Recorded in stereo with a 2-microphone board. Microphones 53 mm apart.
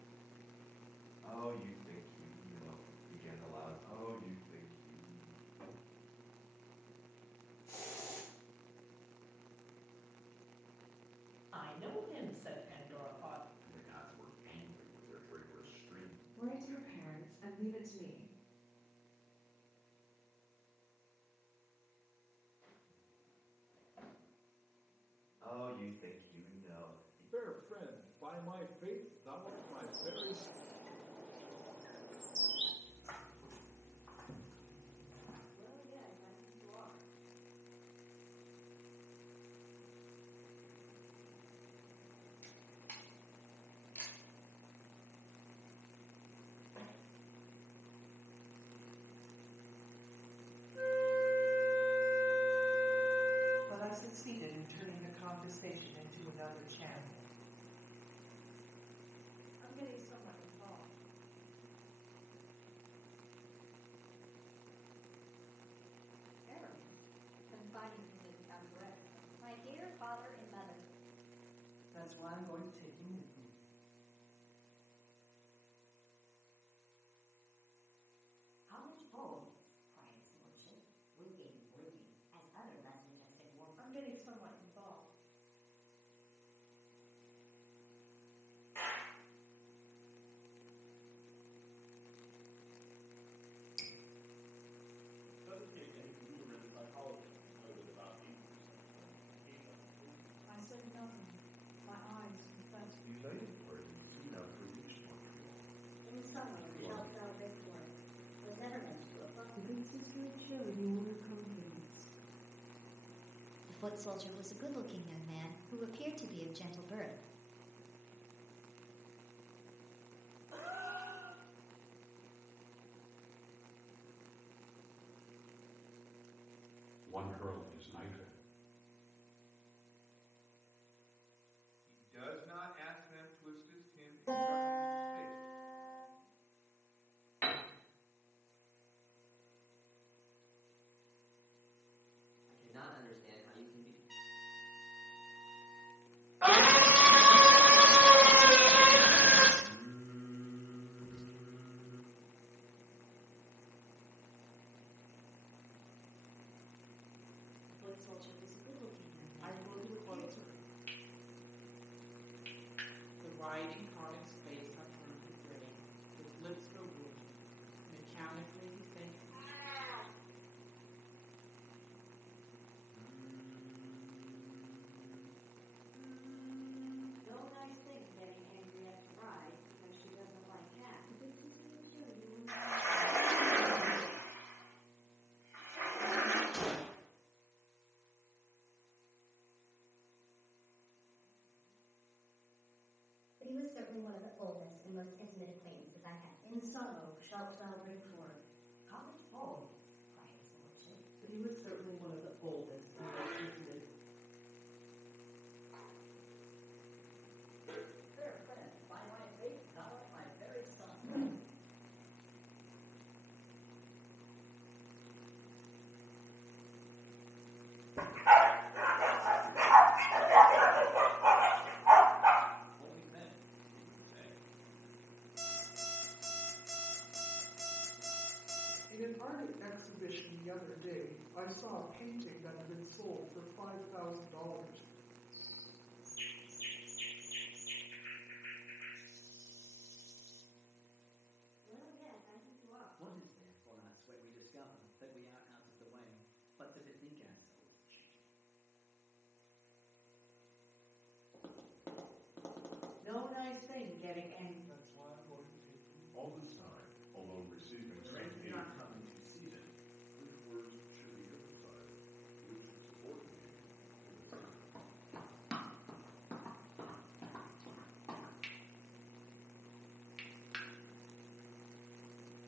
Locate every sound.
1.2 s a man speaking: 45° left (ahead or behind), 1.0 m
3.8 s a man speaking: 40° left (ahead or behind), 0.7 m
5.3 s a cupboard door: 80° left, 2.0 m
7.7 s a hiss: 55° left (ahead or behind), 0.7 m
11.5 s a woman speaking: 35° right (ahead or behind), 1.0 m
13.6 s a man speaking: 55° right (ahead or behind), 0.7 m
16.4 s a woman speaking: 75° left (ahead or behind), 1.2 m
22.6 s a drawer: 30° left (ahead or behind), 1.1 m
25.4 s a man speaking: 50° left (ahead or behind), 1.6 m
27.3 s a man speaking: 5° right (ahead or behind), 0.8 m
29.5 s a bird: 30° left (ahead or behind), 0.7 m
32.8 s footsteps: 65° left (ahead or behind), 2 m; by 35.4 s 45° left (ahead or behind), 1.5 m
35.5 s a woman speaking: 60° left (ahead or behind), 2 m
42.4 s a camera shutter: 35° left (ahead or behind), 0.6 m
46.8 s a snare drum: 65° left (ahead or behind), 1.1 m
50.8 s a flute: 25° right (ahead or behind), 0.9 m
53.7 s a woman speaking: 60° right (ahead or behind), 1.1 m
59.6 s a woman speaking: 60° left (ahead or behind), 1.7 m
66.5 s a woman speaking: 30° left (ahead or behind), 1.1 m
69.4 s a woman speaking: 20° right (ahead or behind), 0.9 m
71.9 s a man speaking: 60° left (ahead or behind), 1.9 m
78.7 s a woman speaking: 45° left (ahead or behind), 1.7 m
83.8 s a woman speaking: 40° right (ahead or behind), 1.0 m
88.8 s a clap: 55° left (ahead or behind), 1.7 m
93.8 s dripping: 15° left (ahead or behind), 0.7 m
95.5 s a man speaking: 40° right (ahead or behind), 1.1 m
100.5 s a woman speaking: 60° left (ahead or behind), 1.6 m
103.0 s a man speaking: 40° right (ahead or behind), 0.7 m
106.0 s a woman speaking: 60° left (ahead or behind), 2 m
109.6 s a woman speaking: 50° right (ahead or behind), 0.5 m
113.7 s a woman speaking: 5° right (ahead or behind), 0.5 m
120.5 s a gasp: 65° right (ahead or behind), 0.6 m
127.1 s a man speaking: 20° left (ahead or behind), 1.2 m
131.9 s a man speaking: 10° right (ahead or behind), 1.4 m
134.3 s a guitar: 60° left (ahead or behind), 1.4 m
137.4 s a piano: 30° left (ahead or behind), 0.7 m
142.5 s a man speaking: 10° right (ahead or behind), 1.5 m
144.1 s a trumpet: centre (ahead or behind), 0.6 m
146.4 s a scream: 25° right (ahead or behind), 0.7 m
149.6 s singing: 80° left, 1.0 m
151.0 s whispering: 15° right (ahead or behind), 0.8 m
157.7 s a woman speaking: 10° left (ahead or behind), 1.0 m
159.4 s a woman speaking: 25° left (ahead or behind), 0.6 m
160.9 s cutlery clinking: 35° left (ahead or behind), 0.6 m
163.2 s a woman speaking: 5° right (ahead or behind), 1.0 m
169.3 s a cat meowing: 55° left (ahead or behind), 2 m
172.9 s singing: 70° left (ahead or behind), 2 m
177.2 s a woman speaking: 65° left (ahead or behind), 2 m
181.1 s a woman speaking: 40° left (ahead or behind), 1.5 m
182.5 s a sliding door: 65° left (ahead or behind), 2 m
186.5 s a gunshot: centre (ahead or behind), 0.6 m
193.4 s a woman speaking: 50° left (ahead or behind), 1.6 m
196.4 s a woman speaking: 65° left (ahead or behind), 1.7 m
198.9 s a woman speaking: 40° left (ahead or behind), 1.5 m
201.2 s a woman speaking: 60° left (ahead or behind), 1.9 m
202.9 s dishes clattering: 65° left (ahead or behind), 1.2 m
208.2 s a man speaking: 50° left (ahead or behind), 1.7 m
211.0 s a whoosh: 75° left (ahead or behind), 1.7 m
218.0 s a dog barking: 60° right (ahead or behind), 0.8 m
222.8 s a man speaking: 30° right (ahead or behind), 0.8 m
225.4 s an alarm clock: centre (ahead or behind), 0.7 m
228.9 s a woman speaking: 50° left (ahead or behind), 1.0 m
235.3 s a bird: 80° left, 1.2 m
241.6 s a woman speaking: 60° left (ahead or behind), 1.5 m
243.0 s a man speaking: 30° right (ahead or behind), 0.8 m
247.8 s whispering: 50° left (ahead or behind), 0.6 m
251.3 s tapping: 50° left (ahead or behind), 0.5 m
253.0 s a woman speaking: 55° left (ahead or behind), 1.7 m
254.7 s a man speaking: 55° left (ahead or behind), 1.6 m
256.1 s a man speaking: 75° left (ahead or behind), 2 m
257.9 s a man speaking: 55° left (ahead or behind), 1.7 m
260.2 s a man speaking: 60° left (ahead or behind), 2 m
264.3 s running footsteps: 30° right (ahead or behind), 1.2 m; by 268.3 s 60° left (ahead or behind), 1.7 m
268.4 s cutlery clinking: 5° right (ahead or behind), 0.5 m